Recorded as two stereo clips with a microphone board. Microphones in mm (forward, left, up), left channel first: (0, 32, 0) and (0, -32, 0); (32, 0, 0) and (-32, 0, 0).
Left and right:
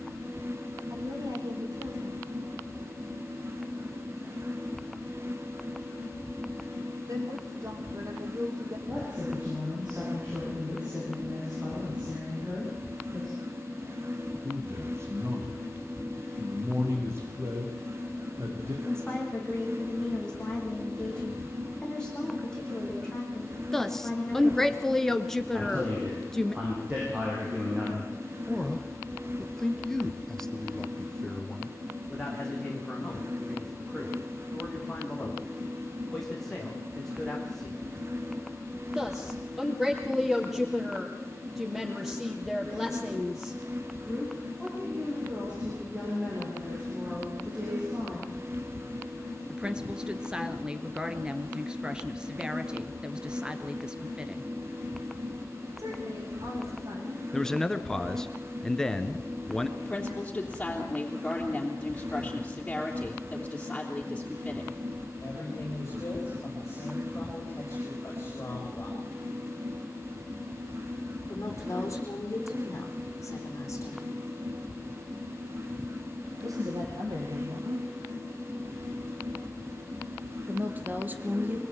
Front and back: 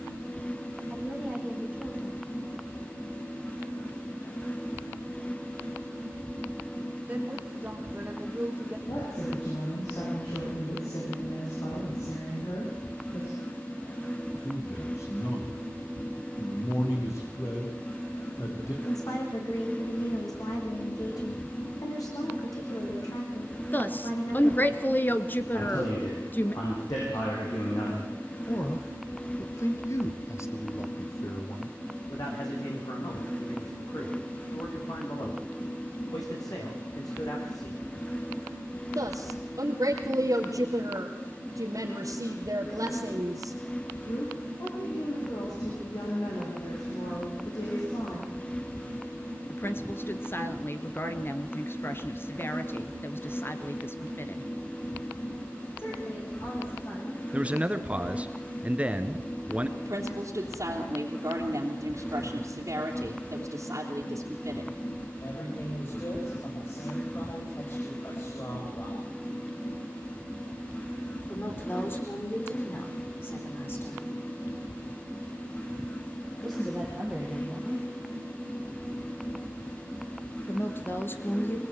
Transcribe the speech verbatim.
Thus, ungratefully, O Jupiter, do you... I'm dead tired of doing nothing. Or, what think you, as the reluctant fair one? Without hesitating for a moment, we made the crew, nor to find below, hoisted sail, and stood out to sea. Thus, ungratefully, O Jupiter, do men receive their blessings. What do you girls do with young men over there tomorrow, the day is fine? The principal stood silently, regarding them with an expression of severity that was decidedly discomfiting. There was another pause, and then one... The principal stood silently, regarding them with an expression of severity that was decidedly discomfiting. Everything was built on the same crumpled texture of strong rock. What else will you do now? Said the master. Listen to that thunder again, Mama. Promote those whom you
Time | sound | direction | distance
0.9 | a woman speaking | 70° right | 6 m
7.1 | a woman speaking | 115° right | 4 m
8.9 | a woman speaking | 15° right | 9 m
14.4 | a man speaking | 40° right | 6.5 m
18.9 | a woman speaking | 10° left | 7.5 m
23.7 | a woman speaking | 10° left | 1.2 m
25.5 | a man speaking | 15° right | 6.5 m
28.5 | a man speaking | 10° left | 1.9 m
32.1 | a man speaking | 5° left | 6.5 m
39.0 | a woman speaking | 175° right | 3 m
44.0 | a woman speaking | 15° right | 7 m
49.5 | a woman speaking | 20° right | 1.6 m
55.8 | a woman speaking | 55° right | 8.5 m
57.3 | a man speaking | 160° left | 1.3 m
59.8 | a woman speaking | 160° left | 3.5 m
65.2 | a man speaking | 40° left | 10 m
71.3 | a woman speaking | 50° left | 6 m
76.4 | a woman speaking | 90° right | 4 m
80.5 | a woman speaking | 40° right | 1.9 m